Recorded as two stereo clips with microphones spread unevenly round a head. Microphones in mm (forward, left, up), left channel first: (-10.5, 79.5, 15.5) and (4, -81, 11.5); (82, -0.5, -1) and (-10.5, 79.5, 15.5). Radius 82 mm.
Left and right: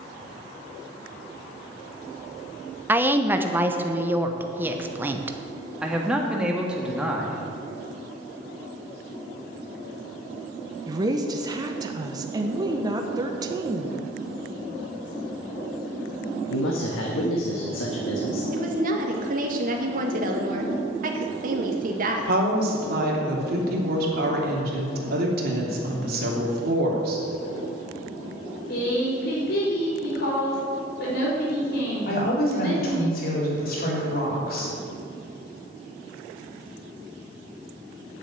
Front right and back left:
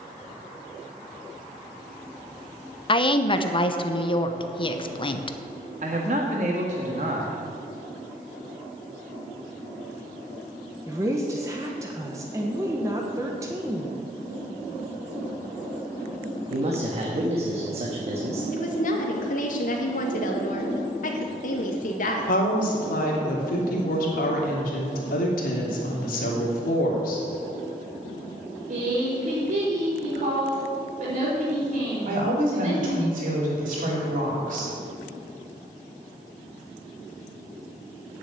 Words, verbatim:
I ain't much wise to New York, he explained. I have not been able to deny. He raised his hat to us, and we not thirteen. You must have had witnesses in such a business. It was not inclination that he wanted, Eleanor. I could plainly see that. Power was supplied with a fifty horsepower engine to other tenants on the several floors. Piggy, piggy, piggy, he called, but no piggy came. I always met the twin sailors at the Striker Rocks.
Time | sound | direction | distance
2.9 | a woman speaking | 10° right | 0.9 m
5.8 | a man speaking | 170° right | 1.9 m
10.9 | a woman speaking | 150° right | 1.0 m
16.5 | a man speaking | 100° left | 1.5 m
18.5 | a woman speaking | 45° right | 1.8 m
22.2 | a woman speaking | 50° right | 3 m
28.7 | a woman speaking | 115° left | 4 m
32.0 | a woman speaking | 130° left | 4 m